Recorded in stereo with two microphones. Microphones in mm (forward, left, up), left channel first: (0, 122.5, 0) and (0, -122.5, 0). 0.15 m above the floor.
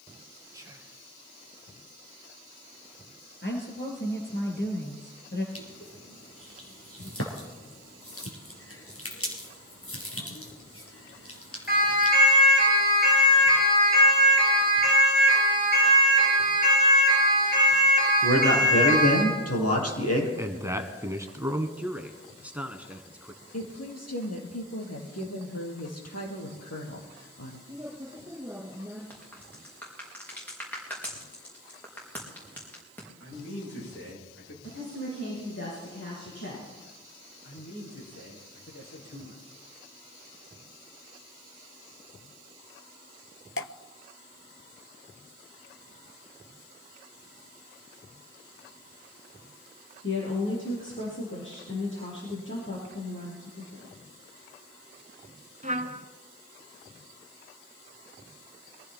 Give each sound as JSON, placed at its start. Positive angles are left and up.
{"t": 0.5, "sound": "whispering", "side_deg": -15, "distance_m": 1.8}
{"t": 3.4, "sound": "a woman speaking", "side_deg": 45, "distance_m": 2.5}
{"t": 5.5, "sound": "crushing", "side_deg": 60, "distance_m": 3.0}
{"t": 11.7, "sound": "a siren", "side_deg": 35, "distance_m": 9.5}
{"t": 18.2, "sound": "a man speaking", "side_deg": 65, "distance_m": 4.5}
{"t": 20.4, "sound": "a man speaking", "side_deg": -10, "distance_m": 1.2}
{"t": 21.8, "sound": "a man speaking", "side_deg": -5, "distance_m": 1.5}
{"t": 23.5, "sound": "a woman speaking", "side_deg": 75, "distance_m": 3.5}
{"t": 27.7, "sound": "a woman speaking", "side_deg": -15, "distance_m": 6.0}
{"t": 29.1, "sound": "a crack", "side_deg": 5, "distance_m": 4.5}
{"t": 33.2, "sound": "a man speaking", "side_deg": 60, "distance_m": 9.0}
{"t": 34.6, "sound": "a woman speaking", "side_deg": 65, "distance_m": 6.5}
{"t": 37.4, "sound": "a man speaking", "side_deg": 60, "distance_m": 5.0}
{"t": 43.6, "sound": "dripping", "side_deg": 60, "distance_m": 0.5}
{"t": 50.0, "sound": "a woman speaking", "side_deg": 50, "distance_m": 4.0}
{"t": 55.6, "sound": "a trumpet", "side_deg": -30, "distance_m": 0.8}